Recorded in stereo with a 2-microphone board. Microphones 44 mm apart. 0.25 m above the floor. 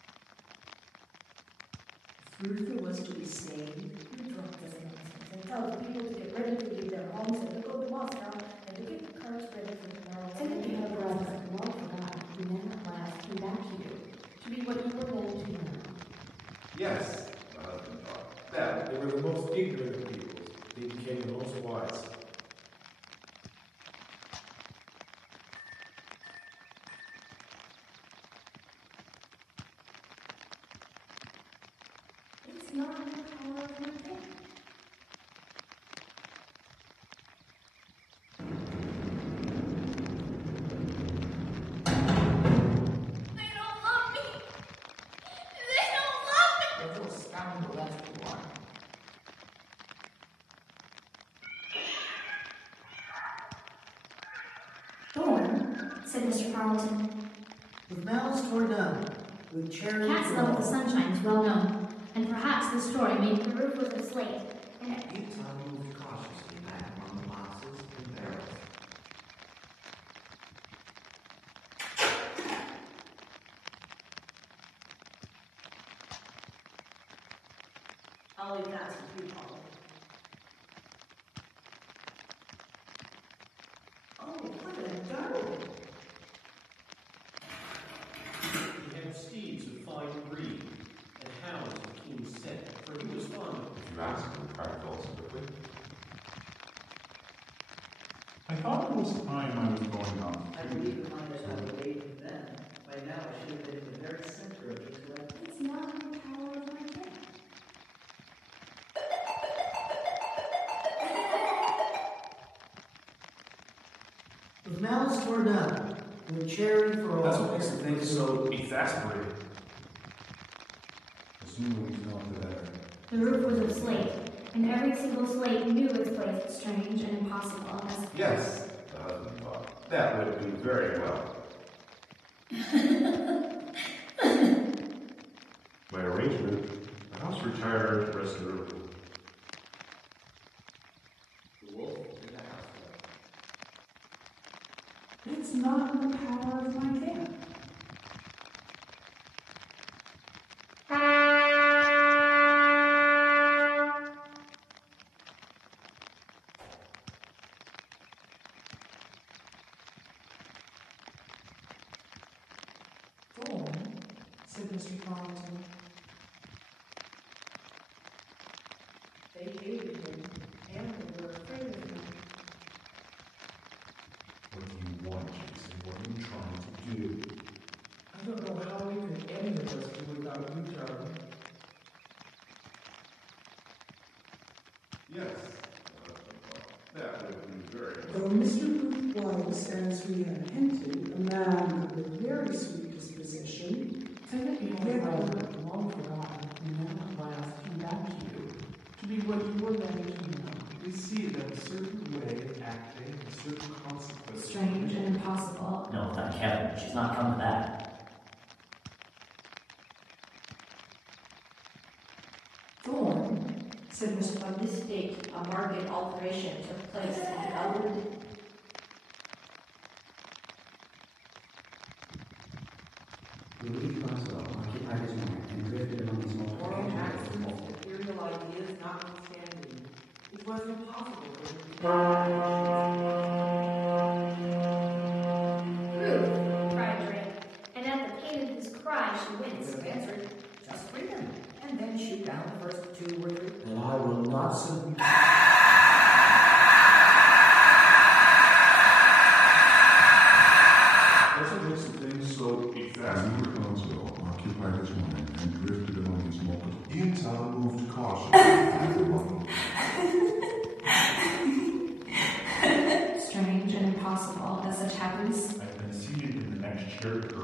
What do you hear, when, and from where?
2.2 s a woman speaking: centre (ahead or behind), 1.8 m; by 4.0 s 40° left (ahead or behind), 1.4 m
4.1 s a woman speaking: 20° right (ahead or behind), 1.0 m
10.3 s a woman speaking: 30° right (ahead or behind), 1.0 m
16.8 s a man speaking: 20° right (ahead or behind), 0.9 m
18.9 s a man speaking: 25° left (ahead or behind), 1.0 m
25.6 s a microwave: 25° right (ahead or behind), 1.5 m
32.4 s a woman speaking: 40° left (ahead or behind), 1.4 m
38.4 s a sliding door: 5° left (ahead or behind), 0.9 m
43.4 s crying: 30° right (ahead or behind), 0.6 m
46.8 s a woman speaking: 20° right (ahead or behind), 1.0 m
51.4 s a cat meowing: 60° right (ahead or behind), 0.8 m
55.1 s a woman speaking: 15° left (ahead or behind), 1.9 m
57.9 s a man speaking: 15° right (ahead or behind), 1.1 m
60.0 s a woman speaking: 20° left (ahead or behind), 1.0 m
63.5 s a woman speaking: 35° right (ahead or behind), 1.1 m
65.1 s a man speaking: 35° left (ahead or behind), 1.5 m
71.8 s tape being pulled: 20° right (ahead or behind), 1.2 m
78.4 s a woman speaking: 15° right (ahead or behind), 1.9 m
84.2 s a woman speaking: 15° right (ahead or behind), 1.6 m
87.4 s typing on a keyboard: 30° left (ahead or behind), 1.9 m
88.8 s a man speaking: 15° right (ahead or behind), 0.9 m
93.8 s a man speaking: 30° right (ahead or behind), 1.1 m
98.5 s a man speaking: 30° right (ahead or behind), 1.1 m
100.5 s a man speaking: 10° right (ahead or behind), 1.8 m
105.3 s a woman speaking: 20° right (ahead or behind), 1.8 m
109.0 s a ringtone: 20° right (ahead or behind), 1.9 m
111.0 s laughter: 15° right (ahead or behind), 0.9 m
114.7 s a man speaking: 25° left (ahead or behind), 1.7 m
117.2 s a man speaking: 10° right (ahead or behind), 1.0 m
121.4 s a man speaking: 15° right (ahead or behind), 1.2 m
123.1 s a woman speaking: 30° left (ahead or behind), 1.3 m
126.5 s a woman speaking: 5° left (ahead or behind), 2.0 m
128.1 s a man speaking: 35° left (ahead or behind), 1.4 m
132.5 s a giggle: 5° left (ahead or behind), 1.0 m
135.9 s a man speaking: 25° left (ahead or behind), 1.1 m
141.6 s a man speaking: 5° left (ahead or behind), 1.9 m
145.2 s a woman speaking: 20° right (ahead or behind), 1.5 m
150.9 s a trumpet: centre (ahead or behind), 1.5 m
156.6 s a whoosh: 15° right (ahead or behind), 1.3 m
163.3 s a woman speaking: 15° left (ahead or behind), 1.0 m
169.3 s a woman speaking: 15° right (ahead or behind), 1.4 m
174.5 s a man speaking: 30° right (ahead or behind), 1.0 m
178.1 s a woman speaking: 20° left (ahead or behind), 1.6 m
185.1 s a man speaking: centre (ahead or behind), 1.3 m
188.1 s a woman speaking: 40° left (ahead or behind), 1.3 m
194.3 s a woman speaking: 25° right (ahead or behind), 1.5 m
200.8 s a man speaking: 20° right (ahead or behind), 1.5 m
204.4 s a woman speaking: 40° left (ahead or behind), 1.8 m
205.9 s a man speaking: 20° right (ahead or behind), 1.1 m
212.8 s a woman speaking: 10° right (ahead or behind), 1.9 m
214.4 s a woman speaking: 10° left (ahead or behind), 1.7 m
217.0 s laughter: 20° right (ahead or behind), 1.3 m
223.6 s a man speaking: 20° right (ahead or behind), 1.9 m
226.5 s a woman speaking: 40° left (ahead or behind), 1.2 m
231.8 s a trumpet: 60° right (ahead or behind), 0.7 m
236.0 s a woman speaking: centre (ahead or behind), 1.1 m
239.5 s a man speaking: 35° right (ahead or behind), 1.1 m
243.6 s a man speaking: 35° left (ahead or behind), 1.7 m
245.0 s breathing: 50° left (ahead or behind), 0.8 m
251.3 s a man speaking: 5° left (ahead or behind), 1.9 m
253.1 s a man speaking: 20° left (ahead or behind), 1.0 m
256.9 s a man speaking: 20° right (ahead or behind), 1.3 m
258.3 s a giggle: 45° left (ahead or behind), 1.7 m
263.2 s a woman speaking: 50° left (ahead or behind), 1.4 m
265.6 s a man speaking: 20° right (ahead or behind), 1.4 m